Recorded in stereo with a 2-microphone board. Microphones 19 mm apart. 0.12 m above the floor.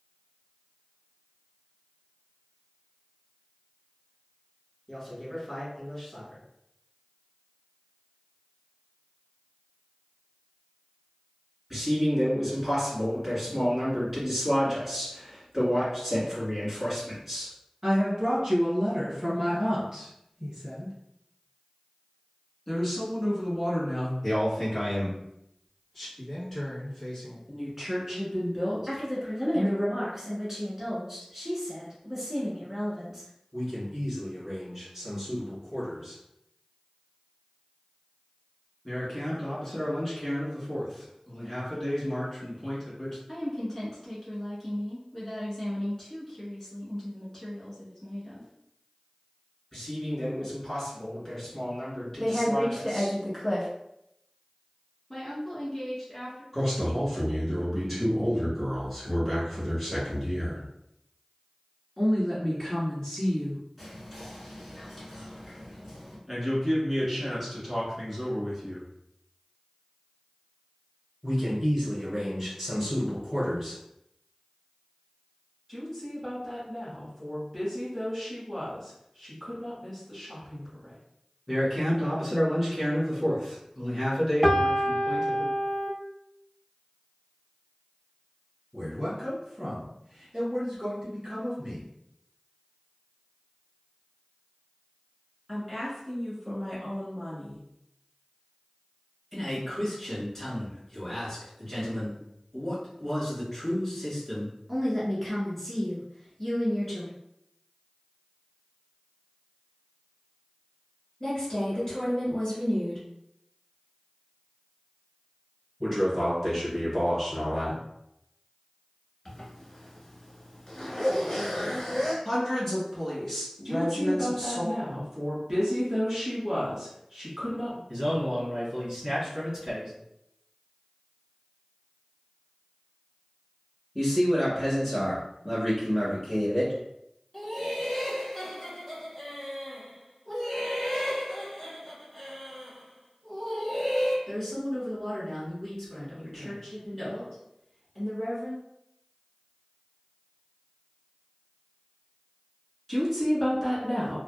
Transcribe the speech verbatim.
He also gave her five English sovereign. Perceiving that it was impossible with our small number to dislodge us, the watch sent for reinforcements. "I have brought you a letter from my aunt," he said. "There is someone over the water now. They all think I am..." She then turned, facing... A new church had been built. After the preliminary remarks in which he indulged, she said, with seeming irrelevance, "We can easily arrange some suitable quarters." They are camped opposite our lunch cairn of the fourth, only half a day's march from the point at which... I am content to take your liking me, without examining too curiously into the materials it is made of. Perceiving that it was impossible with their small number to They had reached us. the edge of the cliff. My uncle engaged after... Across the hall from you, there will be two older girls who are back for their second year. "Only let me come and see you. And you'll give me a chance to talk things over with you." "We can easily arrange some suitable quarters." She would see about that now, for busy though she was, she could not miss the shopping parade. They are camped opposite our lunch cairn of the fourth, only half a day's march from the point at... "Where do I come from? And what is going to become of me?" "I'm asking you for my own money." In a Christian tongue, you asked the gentleman, what was the true system? "Only let me come and see you, you and your children." Next day, the tournament was renewed. Woodrow thought they should be abolished and all that. Hundreds of police, regiments of soldiers. Now, for busy though she was, she could not... His own long rifle he snatched from its pegs. "You see what our peasants are, Mavriky Mavrikeyevich. There is someone over the water now who weeps when a new church had been no. built, and the Reverend..." She would see about that now.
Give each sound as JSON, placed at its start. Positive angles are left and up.
{"t": 4.9, "sound": "a man speaking", "side_deg": 25, "distance_m": 1.2}
{"t": 11.7, "sound": "a man speaking", "side_deg": -15, "distance_m": 1.8}
{"t": 17.8, "sound": "a woman speaking", "side_deg": -40, "distance_m": 1.6}
{"t": 22.7, "sound": "a woman speaking", "side_deg": 20, "distance_m": 1.2}
{"t": 24.2, "sound": "a man speaking", "side_deg": 15, "distance_m": 1.6}
{"t": 26.2, "sound": "a man speaking", "side_deg": 15, "distance_m": 1.7}
{"t": 27.5, "sound": "a woman speaking", "side_deg": -15, "distance_m": 1.0}
{"t": 28.9, "sound": "a woman speaking", "side_deg": -20, "distance_m": 1.1}
{"t": 33.5, "sound": "a man speaking", "side_deg": -30, "distance_m": 1.7}
{"t": 38.9, "sound": "a man speaking", "side_deg": 20, "distance_m": 1.2}
{"t": 43.3, "sound": "a woman speaking", "side_deg": 15, "distance_m": 1.1}
{"t": 49.7, "sound": "a man speaking", "side_deg": 30, "distance_m": 1.8}
{"t": 52.2, "sound": "a woman speaking", "side_deg": 5, "distance_m": 1.1}
{"t": 55.1, "sound": "a woman speaking", "side_deg": 10, "distance_m": 1.2}
{"t": 56.5, "sound": "a man speaking", "side_deg": -10, "distance_m": 1.3}
{"t": 62.0, "sound": "a woman speaking", "side_deg": 25, "distance_m": 1.8}
{"t": 63.8, "sound": "whispering", "side_deg": 15, "distance_m": 1.3}
{"t": 66.3, "sound": "a man speaking", "side_deg": -10, "distance_m": 1.1}
{"t": 71.2, "sound": "a man speaking", "side_deg": -5, "distance_m": 1.5}
{"t": 75.7, "sound": "a woman speaking", "side_deg": -10, "distance_m": 1.3}
{"t": 81.5, "sound": "a man speaking", "side_deg": -20, "distance_m": 1.4}
{"t": 84.4, "sound": "a piano", "side_deg": 0, "distance_m": 0.8}
{"t": 88.7, "sound": "a man speaking", "side_deg": -35, "distance_m": 1.5}
{"t": 95.5, "sound": "a woman speaking", "side_deg": -15, "distance_m": 1.1}
{"t": 99.3, "sound": "a man speaking", "side_deg": 15, "distance_m": 1.6}
{"t": 104.7, "sound": "a woman speaking", "side_deg": 10, "distance_m": 1.1}
{"t": 111.2, "sound": "a woman speaking", "side_deg": 35, "distance_m": 1.7}
{"t": 115.8, "sound": "a man speaking", "side_deg": 0, "distance_m": 1.6}
{"t": 119.2, "sound": "a zipper", "side_deg": 30, "distance_m": 0.9}
{"t": 122.2, "sound": "a woman speaking", "side_deg": 20, "distance_m": 1.2}
{"t": 123.7, "sound": "a woman speaking", "side_deg": -15, "distance_m": 1.5}
{"t": 127.9, "sound": "a man speaking", "side_deg": -30, "distance_m": 1.7}
{"t": 133.9, "sound": "a man speaking", "side_deg": 10, "distance_m": 1.1}
{"t": 137.3, "sound": "laughter", "side_deg": 20, "distance_m": 1.4}
{"t": 144.3, "sound": "a woman speaking", "side_deg": 10, "distance_m": 1.5}
{"t": 146.1, "sound": "a woman speaking", "side_deg": 15, "distance_m": 1.3}
{"t": 152.9, "sound": "a woman speaking", "side_deg": 5, "distance_m": 1.1}